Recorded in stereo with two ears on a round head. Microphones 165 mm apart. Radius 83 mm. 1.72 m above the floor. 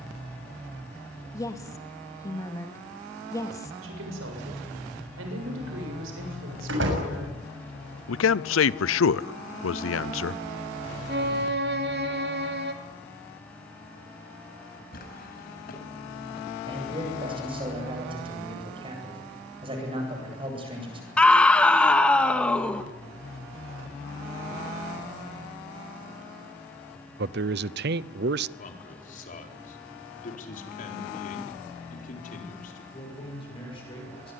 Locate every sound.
1.3 s a woman speaking: 20° left (ahead or behind), 2.5 m
3.8 s a woman speaking: 85° right, 7 m
6.7 s a door slam: 75° right (ahead or behind), 7 m
8.1 s a man speaking: 85° left, 0.7 m
11.1 s a violin: 60° right (ahead or behind), 2.5 m
14.9 s a drawer: 55° left (ahead or behind), 5 m
16.7 s a man speaking: 30° right (ahead or behind), 8 m
21.2 s a scream: 5° left (ahead or behind), 2 m
27.2 s a man speaking: 65° right (ahead or behind), 0.7 m
28.6 s a man speaking: 50° left (ahead or behind), 4 m
32.9 s a man speaking: 30° left (ahead or behind), 8 m